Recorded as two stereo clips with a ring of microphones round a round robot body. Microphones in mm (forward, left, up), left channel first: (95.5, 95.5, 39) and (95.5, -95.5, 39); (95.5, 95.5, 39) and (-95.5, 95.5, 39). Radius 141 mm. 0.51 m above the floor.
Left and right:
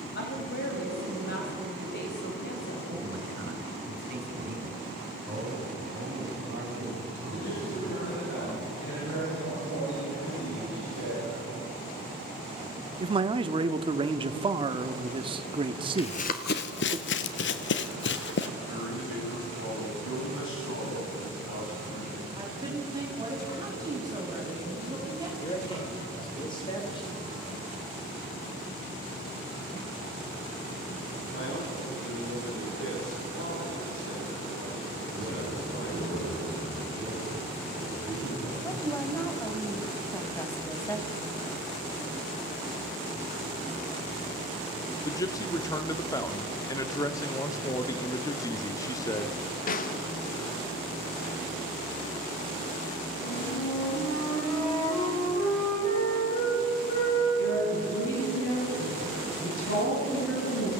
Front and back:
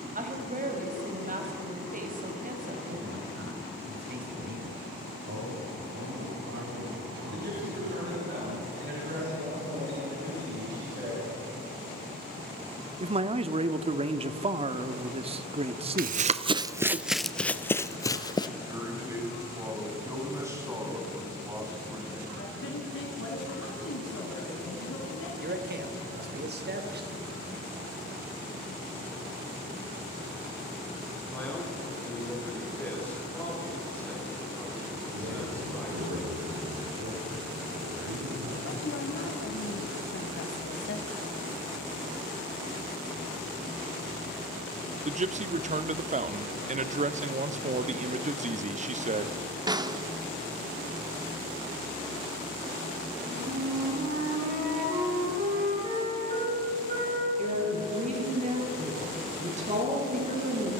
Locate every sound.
0.1 s a woman speaking: 135° left, 4 m
2.9 s a man speaking: 140° right, 3 m
5.2 s a man speaking: 150° right, 3 m
7.3 s a man speaking: 145° left, 10 m
13.0 s a man speaking: 140° right, 0.8 m
16.0 s running footsteps: 155° left, 0.7 m; by 18.5 s 70° left, 1.4 m
18.6 s a man speaking: 105° left, 5.5 m
22.4 s a woman speaking: 20° right, 4 m
25.4 s a man speaking: 160° left, 2.5 m
31.3 s a man speaking: 80° left, 8 m
35.1 s a man speaking: 165° left, 7 m
38.6 s a woman speaking: 15° left, 3 m
45.0 s a man speaking: 155° left, 0.8 m
49.7 s a snare drum: 115° left, 1.0 m
53.2 s a flute: 140° left, 7.5 m
57.4 s a woman speaking: 125° left, 8.5 m